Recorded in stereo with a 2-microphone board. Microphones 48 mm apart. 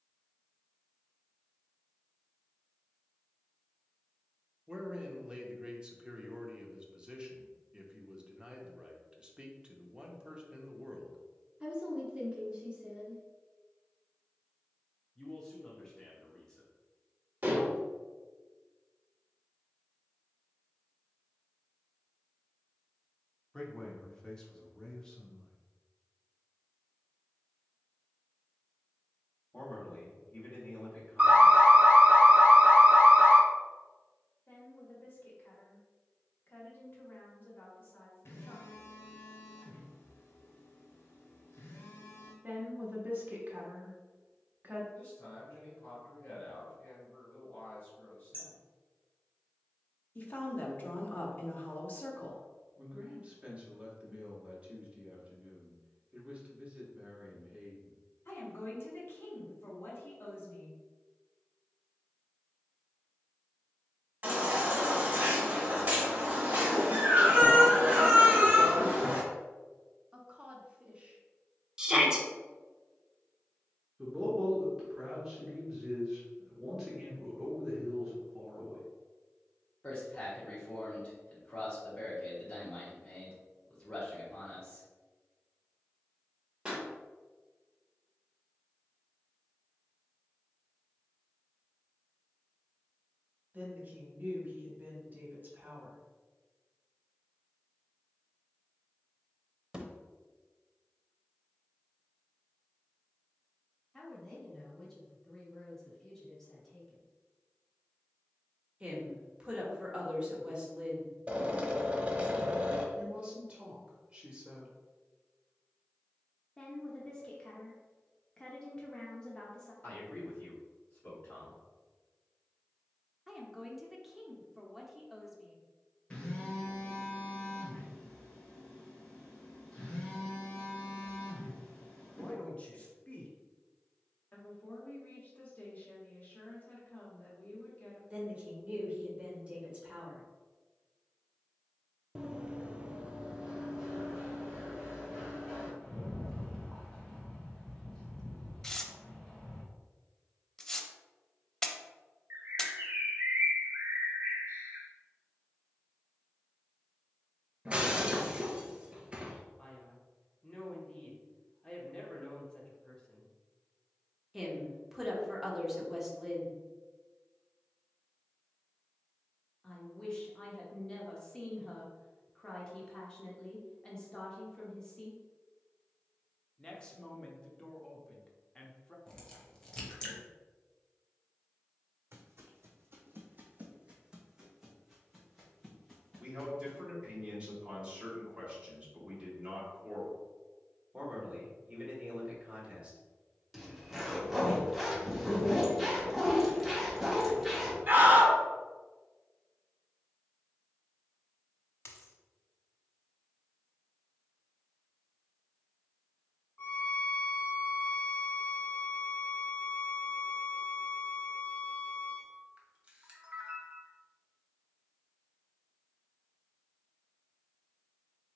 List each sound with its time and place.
4.7 s a man speaking: 20° right (ahead or behind), 0.7 m
11.6 s a woman speaking: 20° right (ahead or behind), 1.3 m
15.2 s a man speaking: 15° left (ahead or behind), 0.9 m
17.4 s dishes clattering: 45° right (ahead or behind), 0.9 m
23.5 s a man speaking: 15° left (ahead or behind), 1.0 m
29.5 s a man speaking: 40° left (ahead or behind), 1.6 m
31.2 s an alarm: 30° right (ahead or behind), 1.3 m
34.5 s a woman speaking: 45° left (ahead or behind), 1.6 m
38.2 s a phone buzzing: 65° left (ahead or behind), 1.3 m
42.4 s a woman speaking: 40° right (ahead or behind), 1.0 m
44.9 s a man speaking: 45° left (ahead or behind), 2.0 m
48.3 s hammering: 45° left (ahead or behind), 1.2 m
50.1 s a woman speaking: 40° left (ahead or behind), 0.9 m
52.8 s a man speaking: 30° right (ahead or behind), 1.2 m
58.2 s a woman speaking: 50° left (ahead or behind), 1.6 m
64.2 s a baby crying: 35° right (ahead or behind), 1.6 m
70.1 s a woman speaking: 25° right (ahead or behind), 0.8 m
71.8 s a shout: 15° right (ahead or behind), 0.9 m
74.0 s a man speaking: 10° right (ahead or behind), 1.0 m
79.8 s a man speaking: 25° left (ahead or behind), 1.3 m
86.7 s a pop: 20° right (ahead or behind), 1.4 m
93.5 s a woman speaking: 40° right (ahead or behind), 1.7 m
99.7 s a thud: 20° right (ahead or behind), 0.7 m
103.9 s a woman speaking: 10° left (ahead or behind), 1.2 m
108.8 s a woman speaking: 20° right (ahead or behind), 1.3 m
111.3 s a drill: 30° right (ahead or behind), 0.8 m
113.0 s a woman speaking: 30° right (ahead or behind), 0.9 m
116.6 s a woman speaking: 15° left (ahead or behind), 0.7 m
119.8 s a man speaking: 40° left (ahead or behind), 1.2 m
123.3 s a woman speaking: 5° right (ahead or behind), 0.8 m
126.1 s a phone buzzing: 20° left (ahead or behind), 1.4 m
132.2 s a man speaking: 30° left (ahead or behind), 1.0 m
134.3 s a woman speaking: 40° left (ahead or behind), 1.6 m
138.1 s a woman speaking: 25° right (ahead or behind), 1.8 m
142.2 s running footsteps: 15° right (ahead or behind), 0.6 m; by 145.7 s 10° right (ahead or behind), 2.5 m
145.8 s a rattle: 15° left (ahead or behind), 1.7 m
148.6 s tearing paper: 10° left (ahead or behind), 0.5 m
152.3 s a bird: 60° right (ahead or behind), 0.9 m
157.7 s breaking glass: 25° right (ahead or behind), 0.7 m
159.6 s a man speaking: 20° left (ahead or behind), 1.1 m
164.3 s a woman speaking: 5° right (ahead or behind), 1.1 m
169.6 s a woman speaking: 15° left (ahead or behind), 0.9 m
176.6 s a man speaking: 20° left (ahead or behind), 0.7 m
179.1 s a crack: 15° left (ahead or behind), 1.1 m
182.1 s footsteps: 65° right (ahead or behind), 1.1 m; by 186.8 s 10° left (ahead or behind), 2.5 m
186.2 s a man speaking: 20° right (ahead or behind), 1.6 m
190.9 s a man speaking: 25° right (ahead or behind), 1.6 m
193.5 s a zipper: 5° right (ahead or behind), 1.2 m
197.9 s a scream: 45° right (ahead or behind), 0.9 m
201.8 s a dropped coin: 65° left (ahead or behind), 0.6 m
206.6 s a violin: 45° left (ahead or behind), 1.1 m
212.6 s a camera shutter: 25° right (ahead or behind), 1.0 m